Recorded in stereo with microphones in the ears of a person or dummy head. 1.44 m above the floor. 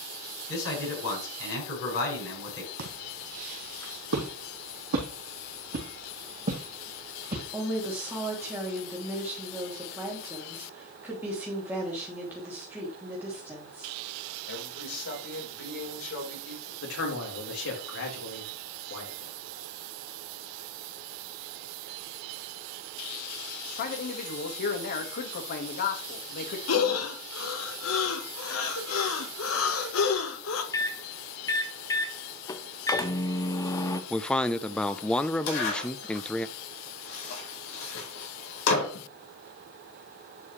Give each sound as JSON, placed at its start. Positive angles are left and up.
{"t": 0.5, "sound": "a man speaking", "side_deg": 90, "distance_m": 7.0}
{"t": 2.8, "sound": "footsteps", "side_deg": -75, "distance_m": 4.5}
{"t": 7.5, "sound": "a woman speaking", "side_deg": -5, "distance_m": 3.0}
{"t": 14.5, "sound": "a man speaking", "side_deg": 80, "distance_m": 4.5}
{"t": 16.8, "sound": "a man speaking", "side_deg": 80, "distance_m": 3.0}
{"t": 23.8, "sound": "a man speaking", "side_deg": 60, "distance_m": 1.8}
{"t": 26.7, "sound": "breathing", "side_deg": 75, "distance_m": 1.4}
{"t": 30.7, "sound": "a microwave", "side_deg": 20, "distance_m": 0.8}
{"t": 34.1, "sound": "a man speaking", "side_deg": 5, "distance_m": 0.6}
{"t": 35.5, "sound": "a zipper", "side_deg": 85, "distance_m": 4.5}